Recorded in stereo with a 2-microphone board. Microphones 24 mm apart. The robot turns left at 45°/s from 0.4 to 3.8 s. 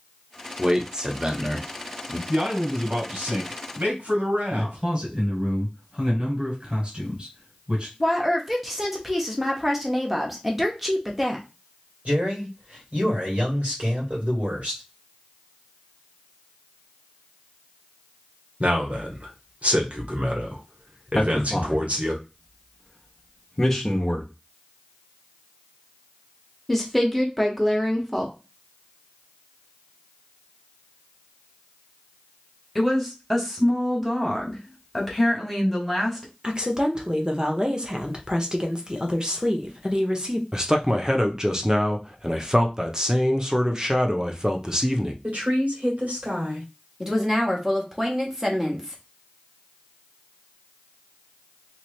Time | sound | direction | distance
0.6 | a man speaking | 25° right (ahead or behind) | 0.8 m
2.3 | a man speaking | 30° right | 2.5 m
4.5 | a man speaking | 30° right (ahead or behind) | 2.5 m
8.0 | a woman speaking | 10° right (ahead or behind) | 1.0 m
12.1 | a man speaking | 55° right (ahead or behind) | 2.5 m
18.6 | a man speaking | 55° right (ahead or behind) | 1.2 m
21.1 | a man speaking | 15° left (ahead or behind) | 1.0 m
26.7 | a woman speaking | 5° left (ahead or behind) | 0.9 m
32.8 | a woman speaking | centre (ahead or behind) | 1.6 m
36.4 | a woman speaking | 30° right (ahead or behind) | 0.9 m
40.5 | a man speaking | 25° right (ahead or behind) | 0.7 m
45.2 | a woman speaking | 65° right (ahead or behind) | 2 m
47.0 | a woman speaking | 20° right (ahead or behind) | 1.4 m